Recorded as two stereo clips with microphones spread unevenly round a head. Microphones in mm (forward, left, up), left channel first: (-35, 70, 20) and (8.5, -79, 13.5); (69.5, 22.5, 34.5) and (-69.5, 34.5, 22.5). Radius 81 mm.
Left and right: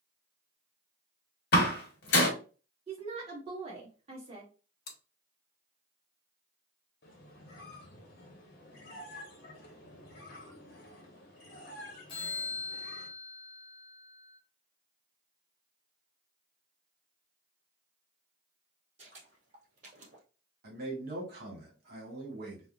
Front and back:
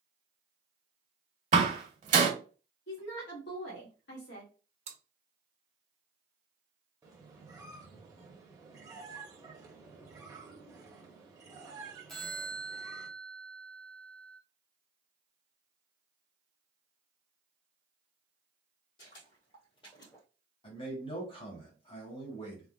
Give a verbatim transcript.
He's not a boy, I said. I made no comment. I only waited.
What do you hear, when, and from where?
1.5 s a door slam: 135° left, 1.2 m
2.9 s a woman speaking: 15° right, 1.5 m
4.9 s chewing: 135° left, 1.0 m
7.0 s a squeak: 110° left, 0.9 m
12.1 s a bell: 75° left, 0.7 m
19.0 s footsteps: 25° right, 1.9 m; by 20.2 s 70° right, 1.4 m
20.6 s a man speaking: 60° right, 1.4 m